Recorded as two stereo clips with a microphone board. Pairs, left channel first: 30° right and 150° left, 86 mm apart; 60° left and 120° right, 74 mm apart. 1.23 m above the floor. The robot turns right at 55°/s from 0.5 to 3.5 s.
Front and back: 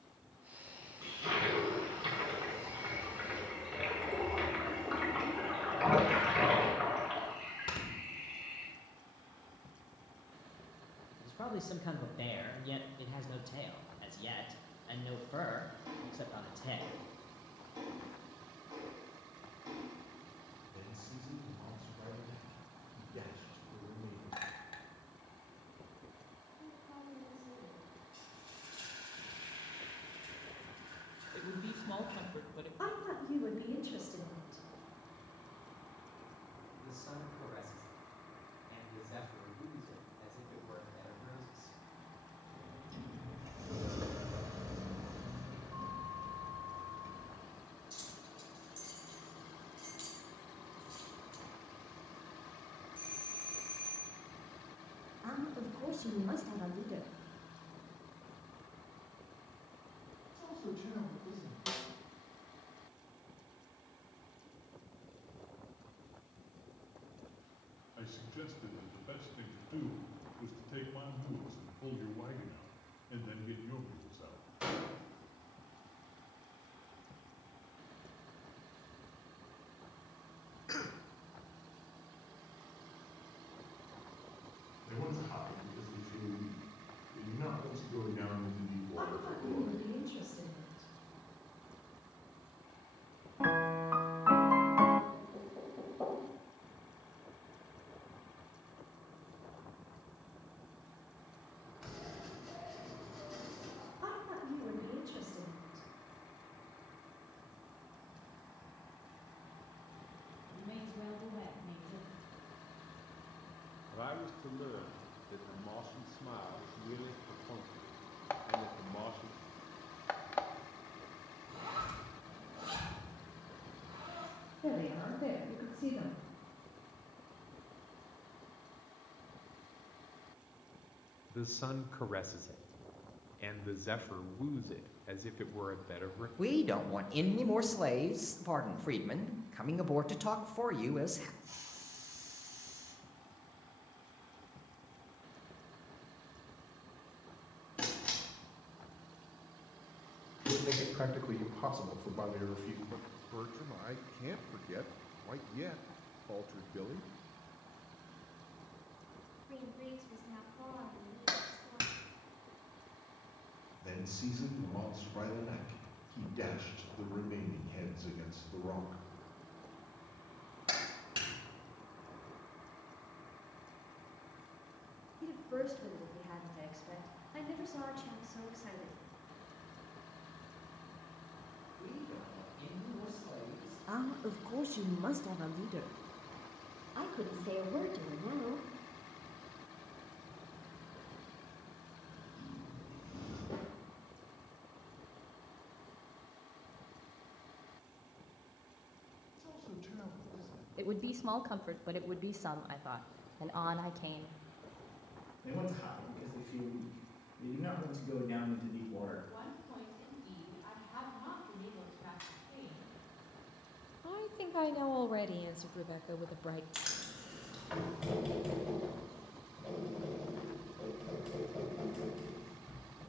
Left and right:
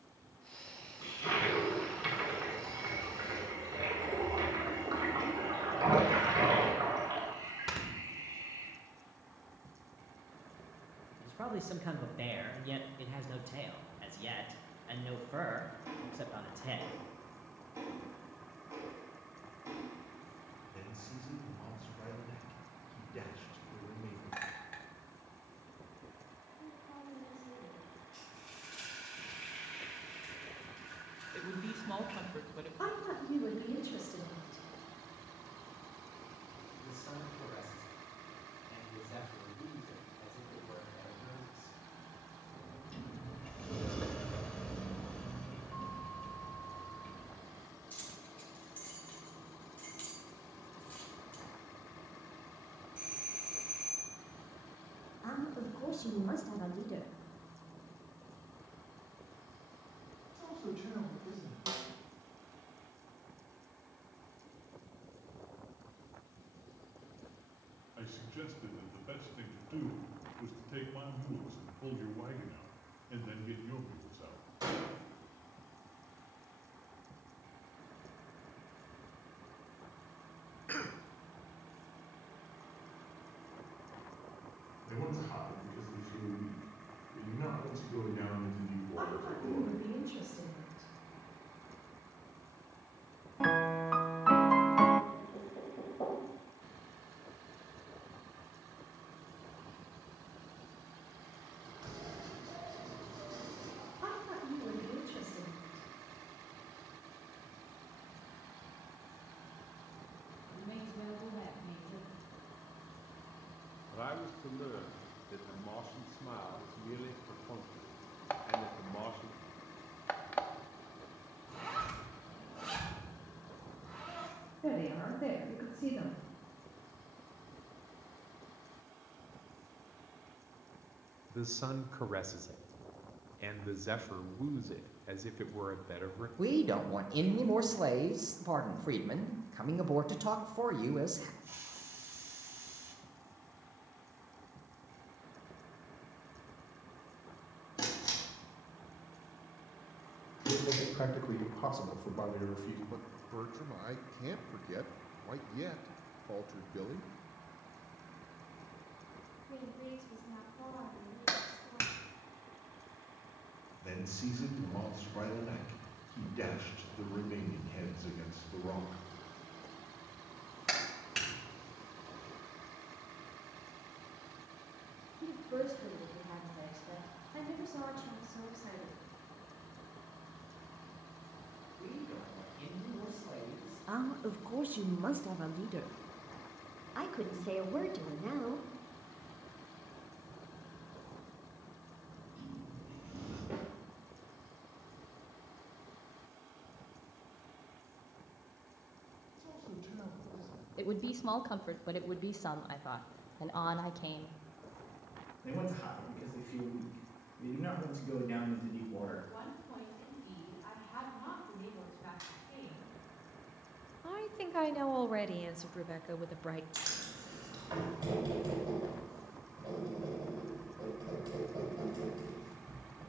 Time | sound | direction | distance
1.0 | a toilet flushing | 100° left | 5.5 m
7.7 | snoring | 35° right | 1.9 m
11.2 | a man speaking | 65° right | 0.9 m
15.8 | ticking | 170° right | 1.5 m
20.7 | a man speaking | 135° left | 3 m
24.3 | a clink | 5° right | 1.4 m
26.5 | a woman speaking | 45° left | 3.5 m
28.1 | frying | 145° left | 4.5 m
31.3 | a woman speaking | 40° right | 1.4 m
32.8 | a woman speaking | 25° left | 2.5 m
36.8 | a man speaking | 10° left | 3 m
42.6 | a sliding door | 130° left | 1.2 m
47.9 | keys jangling | 125° left | 3.5 m
53.0 | a doorbell | 45° right | 1.0 m
55.2 | a woman speaking | 95° left | 1.3 m
60.4 | a man speaking | 45° right | 6 m
61.7 | a snare drum | 115° right | 1.0 m
68.0 | a man speaking | 75° right | 1.9 m
74.6 | a door slam | 130° right | 4.5 m
80.7 | a cough | 5° left | 0.8 m
84.9 | a man speaking | 20° left | 7 m
89.0 | a woman speaking | 75° right | 6.5 m
93.4 | a piano | 145° left | 0.6 m
95.1 | knocking | 55° left | 4 m
101.8 | writing | 120° right | 5.5 m
104.0 | a woman speaking | 170° right | 3 m
110.5 | a woman speaking | 20° left | 6.5 m
113.9 | a man speaking | 5° left | 0.7 m
118.3 | an alarm clock | 20° left | 0.7 m
121.5 | a zipper | 140° left | 5 m
124.6 | a woman speaking | 5° left | 1.8 m
131.3 | a man speaking | 90° right | 0.6 m
136.4 | a man speaking | 120° right | 0.9 m
141.4 | a hiss | 165° right | 1.5 m
147.8 | a camera shutter | 45° left | 3 m
150.5 | a man speaking | 75° left | 1.6 m
152.9 | a man speaking | 150° right | 0.8 m
159.5 | a woman speaking | 65° left | 3.5 m
161.3 | a clap | 110° left | 1.5 m
163.8 | a man speaking | 10° left | 2 m
170.7 | a clap | 145° left | 4.5 m
175.2 | a woman speaking | 120° right | 3 m
181.8 | a man speaking | 50° right | 5 m
183.9 | a woman speaking | 170° right | 0.6 m
186.9 | a woman speaking | 155° left | 1.3 m
192.0 | a sliding door | 55° right | 5 m
193.5 | a snare drum | 55° right | 5 m
199.4 | a man speaking | 115° right | 2 m
200.8 | a woman speaking | 95° left | 0.6 m
205.4 | a man speaking | 5° left | 2.5 m
209.3 | a woman speaking | 10° left | 5 m
212.2 | a ringtone | 95° right | 6 m
214.0 | a woman speaking | 20° right | 0.6 m
216.7 | writing | 125° right | 5.5 m